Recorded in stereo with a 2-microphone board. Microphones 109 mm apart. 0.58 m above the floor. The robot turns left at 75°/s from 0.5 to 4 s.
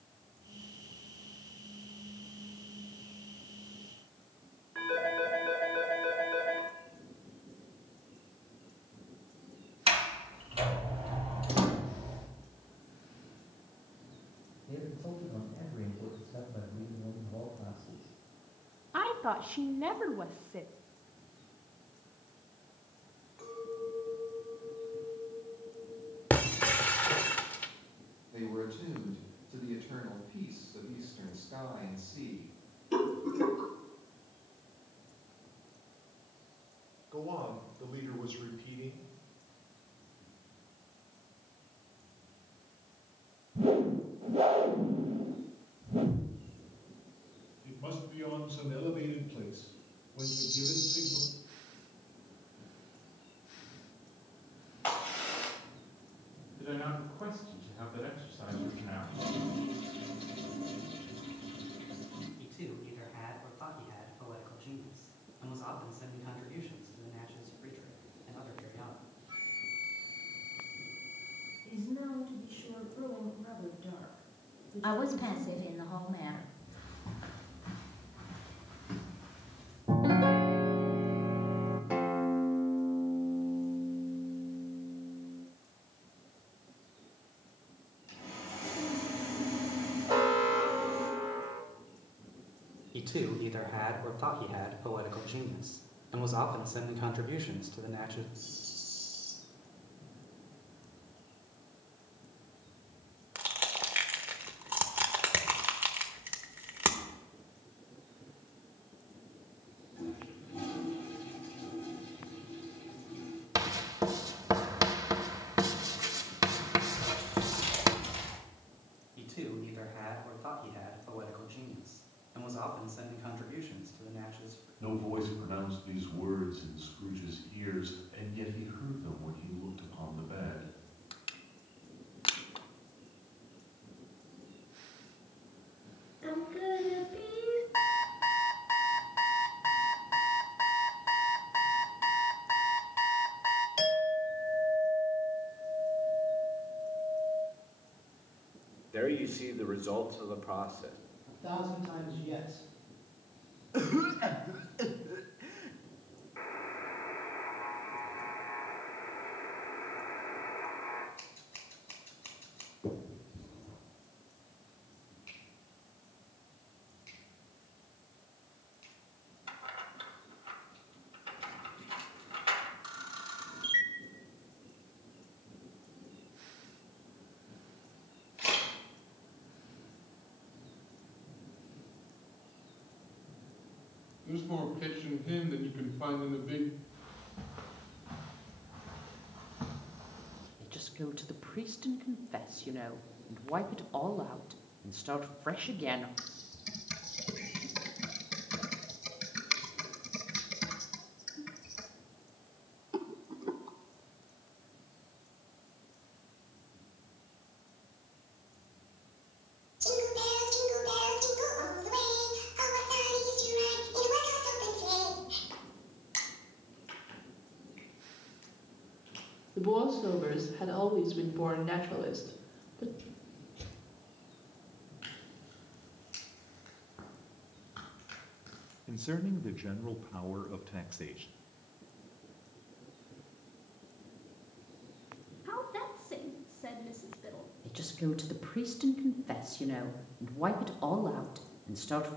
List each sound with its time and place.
4.8 s a phone ringing: 10° left (ahead or behind), 4 m
9.9 s a sliding door: 65° right (ahead or behind), 3 m
11.5 s a door slam: 75° right (ahead or behind), 2 m
14.7 s a man speaking: 30° left (ahead or behind), 2.5 m
18.9 s a woman speaking: 15° right (ahead or behind), 0.7 m
23.4 s a clink: 5° right (ahead or behind), 3 m
26.3 s breaking glass: 15° left (ahead or behind), 0.6 m
28.3 s a man speaking: 65° right (ahead or behind), 2.5 m
32.9 s a rattle: 5° right (ahead or behind), 5 m
37.1 s a man speaking: 50° right (ahead or behind), 2.5 m
43.5 s a whoosh: 70° right (ahead or behind), 0.7 m
47.6 s a man speaking: 20° left (ahead or behind), 4 m
50.2 s a rattle: 40° left (ahead or behind), 0.7 m
54.8 s a crack: 15° left (ahead or behind), 2.5 m
56.6 s a man speaking: 10° right (ahead or behind), 3.5 m
58.5 s a toilet flushing: 60° right (ahead or behind), 1.2 m
62.4 s a man speaking: 10° left (ahead or behind), 5 m
69.3 s a flute: 45° right (ahead or behind), 2.5 m
71.6 s a woman speaking: 25° left (ahead or behind), 6 m
74.8 s a woman speaking: 35° left (ahead or behind), 1.3 m
76.6 s footsteps: 40° left (ahead or behind), 4.5 m; by 79.8 s 5° right (ahead or behind), 6 m
79.9 s a piano: 45° right (ahead or behind), 0.7 m
81.9 s a guitar: 15° right (ahead or behind), 0.9 m
88.1 s sawing: 30° left (ahead or behind), 4.5 m
90.1 s an alarm: 35° right (ahead or behind), 2.5 m
92.9 s a man speaking: 45° right (ahead or behind), 1.2 m
98.3 s a rattle: 70° right (ahead or behind), 1.7 m
103.3 s crushing: 20° right (ahead or behind), 0.8 m
110.0 s a toilet flushing: 15° left (ahead or behind), 2.5 m
113.5 s writing: 30° right (ahead or behind), 0.6 m
117.0 s tearing paper: 65° right (ahead or behind), 3.5 m
119.2 s a man speaking: 25° right (ahead or behind), 3 m
124.8 s a man speaking: 70° right (ahead or behind), 3.5 m
131.1 s crushing: 60° left (ahead or behind), 0.5 m
136.2 s singing: 5° left (ahead or behind), 1.7 m
137.7 s an alarm clock: 25° left (ahead or behind), 0.7 m
143.8 s a clink: 35° right (ahead or behind), 1.6 m
148.9 s a man speaking: 25° right (ahead or behind), 1.2 m
151.3 s a man speaking: 15° right (ahead or behind), 4 m
153.7 s a cough: 20° right (ahead or behind), 1.0 m
156.4 s a buzzer: 25° left (ahead or behind), 1.2 m
161.2 s scissors: 20° left (ahead or behind), 2 m
162.8 s a finger snap: 30° left (ahead or behind), 6 m
169.5 s keys jangling: 55° right (ahead or behind), 1.1 m
172.8 s a camera shutter: 45° right (ahead or behind), 1.8 m
178.4 s a camera shutter: 20° right (ahead or behind), 4 m
184.2 s a man speaking: 10° right (ahead or behind), 3.5 m
186.8 s footsteps: 10° right (ahead or behind), 4 m; by 190.5 s 30° right (ahead or behind), 1.4 m
190.6 s a woman speaking: 10° right (ahead or behind), 0.7 m
196.2 s typing on a keyboard: 5° right (ahead or behind), 1.2 m
202.9 s a rattle: 45° right (ahead or behind), 0.5 m
209.8 s singing: 70° right (ahead or behind), 2.5 m
215.5 s a crack: 20° left (ahead or behind), 5 m
219.6 s a woman speaking: 5° left (ahead or behind), 1.4 m
223.0 s a whoosh: 85° right, 2.5 m
225.0 s tearing paper: 20° left (ahead or behind), 3.5 m
228.9 s a man speaking: 10° right (ahead or behind), 0.6 m
235.4 s a woman speaking: 10° left (ahead or behind), 0.9 m
237.6 s a woman speaking: 5° right (ahead or behind), 0.9 m